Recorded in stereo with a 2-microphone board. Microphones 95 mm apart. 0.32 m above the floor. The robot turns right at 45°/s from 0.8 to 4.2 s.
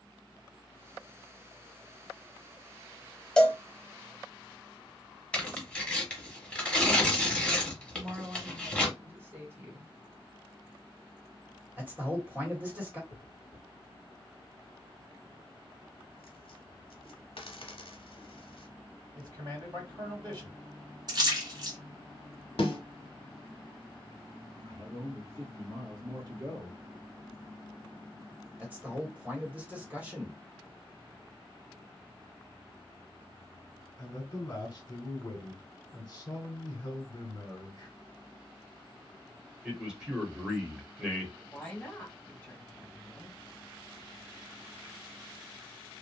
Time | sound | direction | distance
3.4 | a cowbell | 5° left (ahead or behind) | 0.7 m
5.3 | tearing paper | 10° left (ahead or behind) | 1.2 m
7.9 | a woman speaking | 25° right (ahead or behind) | 1.0 m
11.8 | a man speaking | 20° right (ahead or behind) | 1.4 m
13.1 | a dropped coin | 65° left (ahead or behind) | 0.9 m
19.1 | a man speaking | 55° right (ahead or behind) | 2 m
21.1 | a splash | 45° right (ahead or behind) | 1.2 m
22.6 | a snare drum | 75° left (ahead or behind) | 0.8 m
24.6 | a man speaking | 45° right (ahead or behind) | 1.5 m
28.6 | a man speaking | 20° right (ahead or behind) | 1.4 m
34.0 | a man speaking | 35° left (ahead or behind) | 1.2 m
39.6 | a man speaking | 10° right (ahead or behind) | 1.1 m
41.4 | a woman speaking | 15° left (ahead or behind) | 1.3 m